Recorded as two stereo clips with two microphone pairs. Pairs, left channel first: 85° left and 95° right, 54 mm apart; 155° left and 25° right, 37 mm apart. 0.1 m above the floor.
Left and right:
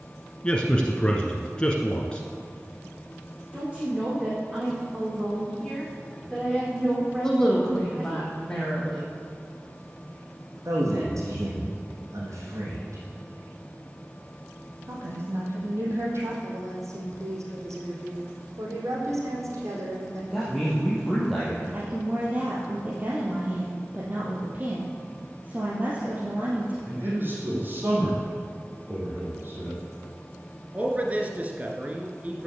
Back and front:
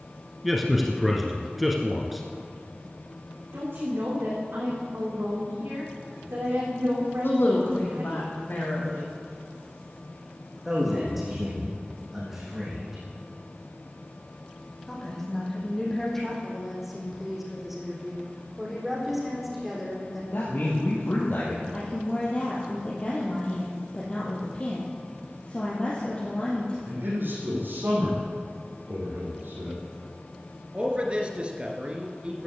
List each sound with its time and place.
0.4 s a man speaking: 55° left, 1.5 m
3.5 s a woman speaking: 25° right, 6 m
7.2 s a woman speaking: 165° left, 4 m
10.7 s a man speaking: 110° right, 4 m
14.9 s a woman speaking: 125° right, 3.5 m
16.4 s a woman speaking: 110° right, 4.5 m
20.3 s a man speaking: straight behind, 3 m
21.7 s a woman speaking: 150° right, 2.5 m
26.9 s a man speaking: 45° right, 5.5 m
30.7 s a man speaking: 55° right, 1.7 m